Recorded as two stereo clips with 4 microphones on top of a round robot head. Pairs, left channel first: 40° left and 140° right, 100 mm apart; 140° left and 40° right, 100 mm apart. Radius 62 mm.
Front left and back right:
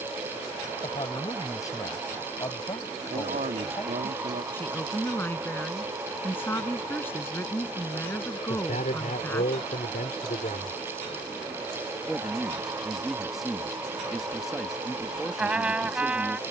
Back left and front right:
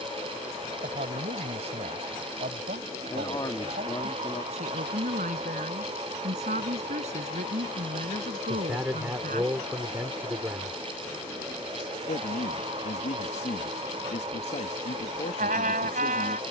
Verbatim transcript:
opened the library and saw these verses written in letters of gold. The tattered hat rolled from the bench to the ground. What means, as we have seen, is precise in proportion to the precision which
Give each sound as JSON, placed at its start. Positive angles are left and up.
{"t": 0.8, "sound": "a man speaking", "azimuth_deg": -15}
{"t": 3.1, "sound": "a man speaking", "azimuth_deg": -160}
{"t": 4.5, "sound": "a woman speaking", "azimuth_deg": -30}
{"t": 8.5, "sound": "a man speaking", "azimuth_deg": 30}
{"t": 12.1, "sound": "a man speaking", "azimuth_deg": 135}
{"t": 15.4, "sound": "a trumpet", "azimuth_deg": -60}